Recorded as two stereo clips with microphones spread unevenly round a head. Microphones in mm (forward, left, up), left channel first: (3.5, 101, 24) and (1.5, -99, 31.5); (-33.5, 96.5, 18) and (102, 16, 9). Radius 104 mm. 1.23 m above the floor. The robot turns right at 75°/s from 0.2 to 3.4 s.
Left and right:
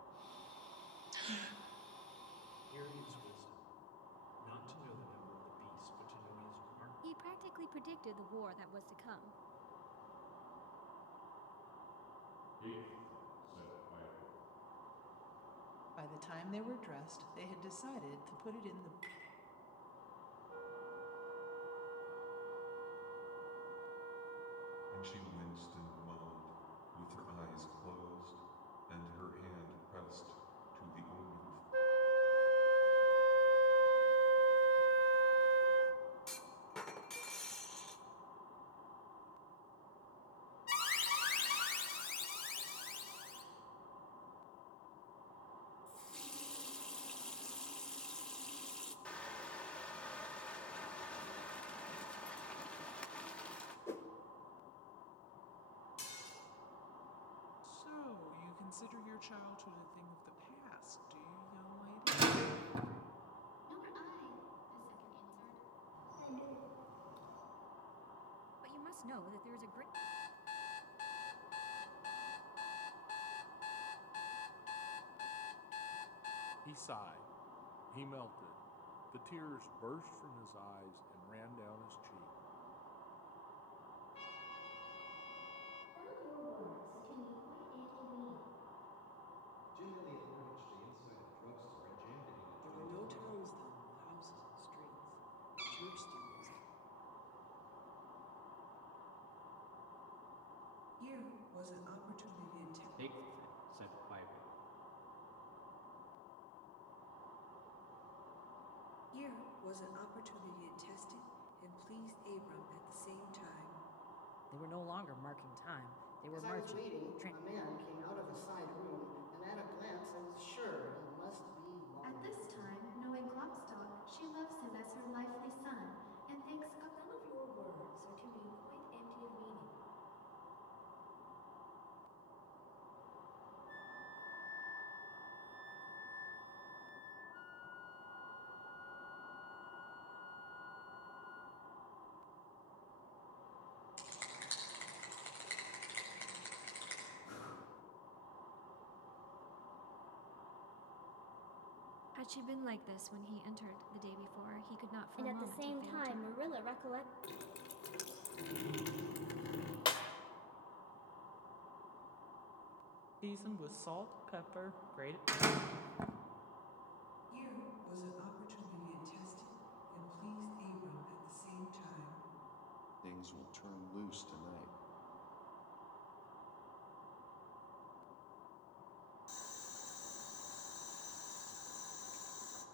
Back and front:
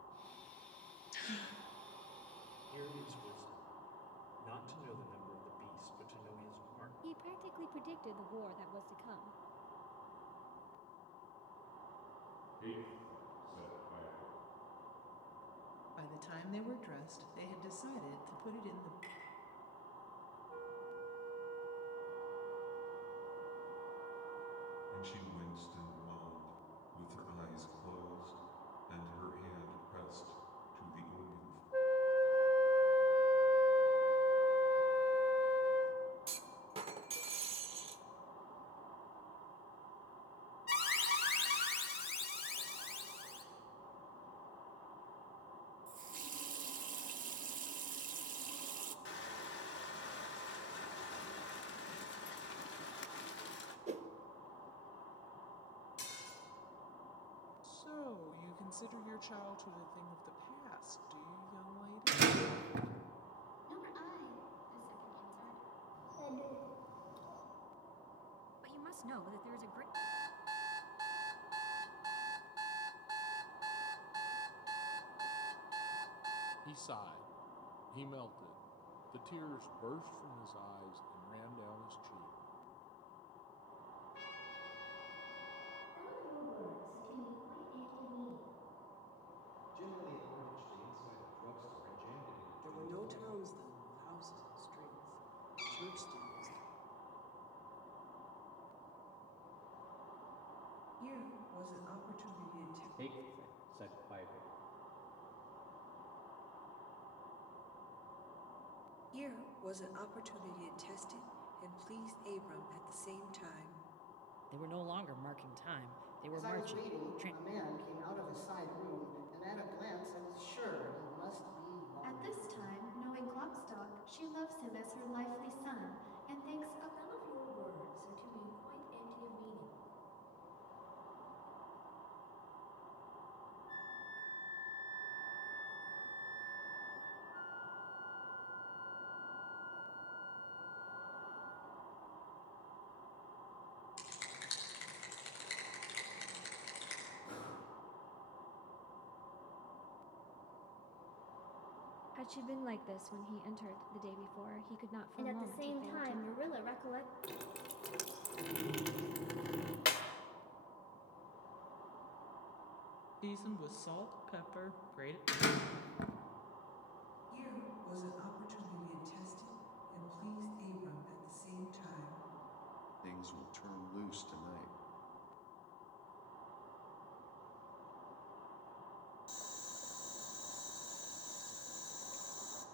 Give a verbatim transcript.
Here is wisdom. Not to know the number of the beast, but to know his mark. He practically predicted the war that was to come. Eight, said Ivor. By the time they were dressed, they had decided to put it in the... And she winced and moaned, with her eyes closed, and her hand pressed to the open. So, you consider your childhood a thing of the past, do you, young lady? Nor I, the second answered. But you must know that there is a great... He sighed. He melted. The tears burst from his eyes and ran down his cheek. There were no towns then, with houses and streets. Church still wasn't. Here was an opportunity to take it, said Ivor. Here was an opportunity to test it and please Abram at the same time. They were no longer marking time. They were As marching. I was waiting, Tra- a man came out of a side room, and at a glance I was sure he must be one. At this time, knowing Klopstock, she loves him as her lively son, and thinks of none of your words that can be quite empty of meaning. Had she been like this when he entered the day before, he could not for a moment. And at the same time, Marilla recollected. Seasoned with salt, pepper, grated. Here was an opportunity to test it and please Abram at the same time. Things will turn loose tonight.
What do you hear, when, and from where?
1.1 s a gasp: 165° right, 1.4 m; by 1.6 s 130° right, 1.4 m
2.7 s a man speaking: 25° left, 4.5 m; by 6.9 s 75° left, 4.5 m
7.0 s a woman speaking: 80° right, 0.6 m
12.6 s a man speaking: 155° left, 7.5 m
16.0 s a woman speaking: 175° left, 2.0 m
19.0 s tapping: 160° right, 10 m
20.5 s a flute: 60° right, 1.0 m
24.9 s a man speaking: 175° left, 6.5 m
31.7 s a flute: 115° right, 0.9 m
36.3 s a clunk: straight ahead, 1.0 m
40.7 s an alarm: 135° left, 3 m
45.9 s a running tap: 5° left, 1.4 m
49.0 s crushing: 175° left, 1.5 m
53.9 s a whoosh: 10° left, 1.3 m
56.0 s dishes clattering: 150° left, 8.5 m
57.6 s a woman speaking: 85° left, 1.5 m
62.1 s a door slam: 25° right, 2 m
63.7 s a woman speaking: 85° left, 9 m
65.9 s a child speaking: 85° left, 4.5 m
68.6 s a woman speaking: 40° right, 0.8 m
69.9 s an alarm clock: 35° left, 1.1 m
76.7 s a man speaking: 145° left, 0.6 m
84.1 s a trumpet: 150° left, 2.5 m
86.0 s a woman speaking: 160° left, 6 m
89.8 s a man speaking: 125° left, 4 m
92.6 s a woman speaking: 40° left, 3 m
95.6 s a cat meowing: 170° right, 3 m
101.0 s a woman speaking: 120° right, 3 m
103.0 s a man speaking: 110° right, 1.7 m
109.1 s a woman speaking: 55° left, 3 m
114.5 s a man speaking: 15° left, 0.7 m
116.3 s a man speaking: 140° left, 5.5 m
122.0 s a woman speaking: 105° left, 9 m
127.0 s a woman speaking: 145° left, 5.5 m
133.7 s a flute: 170° left, 6 m
137.3 s a flute: 140° left, 6 m
144.0 s a finger snap: 170° left, 7 m
147.2 s breathing: 90° left, 9 m
152.2 s a woman speaking: 120° right, 0.7 m
155.2 s a woman speaking: 155° right, 1.2 m
157.2 s dripping: 60° left, 4 m
159.8 s breaking glass: 155° left, 1.5 m
163.2 s a woman speaking: 170° right, 1.1 m
165.3 s a door slam: 170° right, 0.9 m
167.3 s a woman speaking: 140° left, 9.5 m
173.0 s a man speaking: 150° left, 2 m
179.3 s boiling: 90° left, 2.5 m